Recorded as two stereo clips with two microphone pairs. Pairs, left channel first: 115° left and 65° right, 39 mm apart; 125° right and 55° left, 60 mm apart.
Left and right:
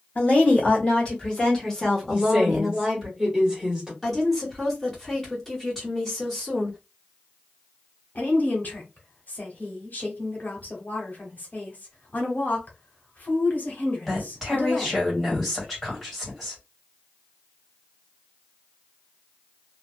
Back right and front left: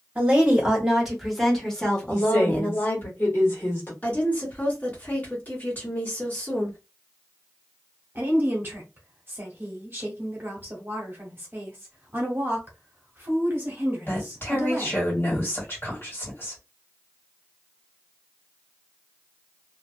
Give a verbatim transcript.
A lady ought not to present herself alone in a library. It is his de- I didn't suppose that fate would give you to me so soon. An Indian trick, said he, shaking the drops of water from his face. On a walk, food is a hindrance. But Terry showed no such consciousness.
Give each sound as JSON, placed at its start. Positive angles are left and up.
{"t": 0.1, "sound": "a woman speaking", "azimuth_deg": 110, "distance_m": 1.5}
{"t": 2.1, "sound": "a woman speaking", "azimuth_deg": -130, "distance_m": 1.4}
{"t": 4.0, "sound": "a woman speaking", "azimuth_deg": -165, "distance_m": 1.4}
{"t": 8.2, "sound": "a woman speaking", "azimuth_deg": 95, "distance_m": 1.1}
{"t": 14.1, "sound": "a woman speaking", "azimuth_deg": -165, "distance_m": 1.7}